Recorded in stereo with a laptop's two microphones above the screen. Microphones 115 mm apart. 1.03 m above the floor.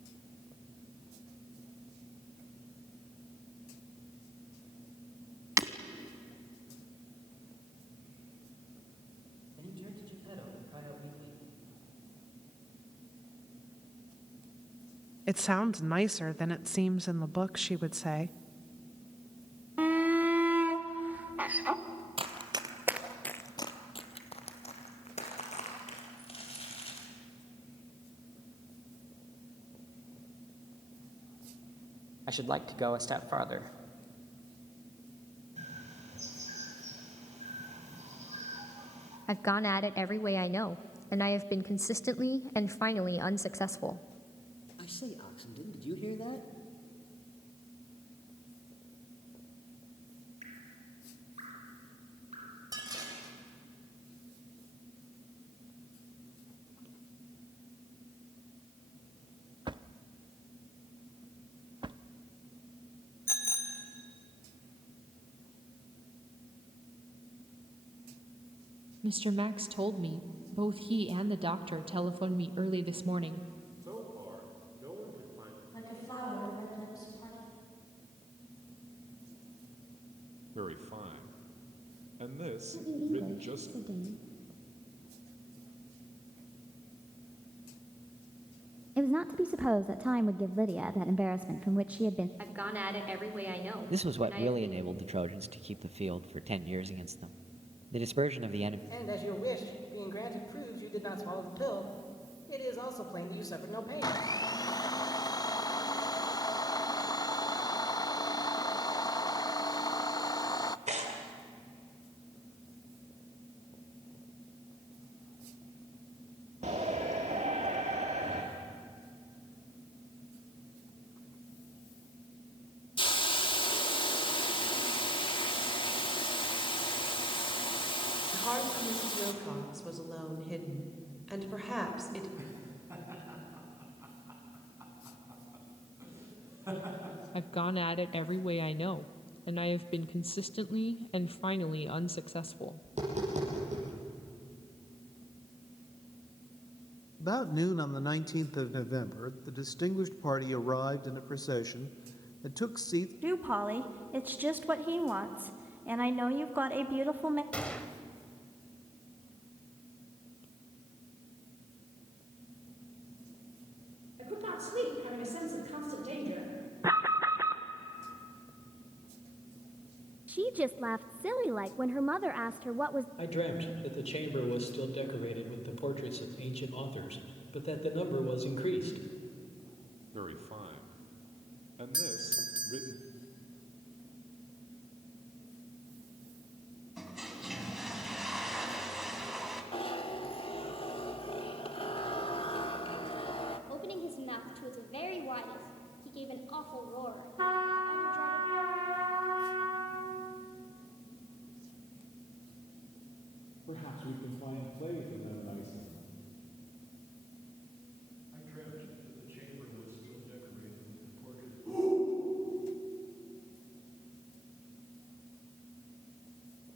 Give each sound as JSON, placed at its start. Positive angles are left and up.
{"t": 5.6, "sound": "breaking glass", "side_deg": -25, "distance_m": 1.0}
{"t": 9.6, "sound": "a man speaking", "side_deg": -45, "distance_m": 4.0}
{"t": 15.3, "sound": "a woman speaking", "side_deg": -5, "distance_m": 0.6}
{"t": 19.8, "sound": "a shout", "side_deg": -15, "distance_m": 1.8}
{"t": 22.2, "sound": "running footsteps", "side_deg": -55, "distance_m": 1.7}
{"t": 26.2, "sound": "crumpling", "side_deg": 60, "distance_m": 3.0}
{"t": 32.3, "sound": "a man speaking", "side_deg": -35, "distance_m": 1.1}
{"t": 35.6, "sound": "a bird", "side_deg": -80, "distance_m": 4.0}
{"t": 39.3, "sound": "a woman speaking", "side_deg": 25, "distance_m": 0.5}
{"t": 44.8, "sound": "a man speaking", "side_deg": 50, "distance_m": 1.8}
{"t": 50.4, "sound": "dripping", "side_deg": -75, "distance_m": 3.0}
{"t": 52.7, "sound": "dishes clattering", "side_deg": -35, "distance_m": 3.5}
{"t": 59.7, "sound": "a drawer", "side_deg": -40, "distance_m": 0.5}
{"t": 63.3, "sound": "a bicycle bell", "side_deg": 20, "distance_m": 2.0}
{"t": 69.0, "sound": "a woman speaking", "side_deg": -50, "distance_m": 1.3}
{"t": 73.8, "sound": "a man speaking", "side_deg": -30, "distance_m": 4.5}
{"t": 75.7, "sound": "a woman speaking", "side_deg": 35, "distance_m": 9.0}
{"t": 80.5, "sound": "a man speaking", "side_deg": -75, "distance_m": 1.2}
{"t": 82.7, "sound": "a woman speaking", "side_deg": -35, "distance_m": 1.3}
{"t": 89.0, "sound": "a woman speaking", "side_deg": -10, "distance_m": 0.8}
{"t": 92.4, "sound": "a woman speaking", "side_deg": -15, "distance_m": 3.5}
{"t": 93.9, "sound": "a man speaking", "side_deg": -65, "distance_m": 0.8}
{"t": 98.9, "sound": "a man speaking", "side_deg": 30, "distance_m": 4.0}
{"t": 104.0, "sound": "a blender", "side_deg": 35, "distance_m": 0.6}
{"t": 110.9, "sound": "tearing paper", "side_deg": -80, "distance_m": 3.0}
{"t": 116.6, "sound": "a shout", "side_deg": -80, "distance_m": 1.6}
{"t": 123.0, "sound": "a hiss", "side_deg": 45, "distance_m": 1.6}
{"t": 128.3, "sound": "a woman speaking", "side_deg": -5, "distance_m": 4.5}
{"t": 132.4, "sound": "laughter", "side_deg": -25, "distance_m": 9.0}
{"t": 137.3, "sound": "a woman speaking", "side_deg": 55, "distance_m": 0.6}
{"t": 142.8, "sound": "tapping", "side_deg": -85, "distance_m": 8.0}
{"t": 147.2, "sound": "a man speaking", "side_deg": 35, "distance_m": 0.7}
{"t": 153.2, "sound": "a woman speaking", "side_deg": -15, "distance_m": 2.0}
{"t": 157.5, "sound": "a gunshot", "side_deg": 10, "distance_m": 2.5}
{"t": 164.2, "sound": "a woman speaking", "side_deg": -70, "distance_m": 4.5}
{"t": 166.8, "sound": "an alarm", "side_deg": -30, "distance_m": 1.0}
{"t": 170.3, "sound": "a woman speaking", "side_deg": -15, "distance_m": 0.5}
{"t": 173.2, "sound": "a man speaking", "side_deg": 65, "distance_m": 3.5}
{"t": 180.1, "sound": "a man speaking", "side_deg": -65, "distance_m": 1.4}
{"t": 181.9, "sound": "a doorbell", "side_deg": -40, "distance_m": 1.3}
{"t": 187.0, "sound": "a toilet flushing", "side_deg": -5, "distance_m": 3.5}
{"t": 189.7, "sound": "a zipper", "side_deg": 50, "distance_m": 1.6}
{"t": 193.7, "sound": "a woman speaking", "side_deg": 60, "distance_m": 2.5}
{"t": 197.4, "sound": "a trumpet", "side_deg": -45, "distance_m": 4.5}
{"t": 203.7, "sound": "a man speaking", "side_deg": 75, "distance_m": 3.0}
{"t": 208.3, "sound": "a man speaking", "side_deg": -20, "distance_m": 6.5}
{"t": 211.7, "sound": "a shout", "side_deg": -5, "distance_m": 8.5}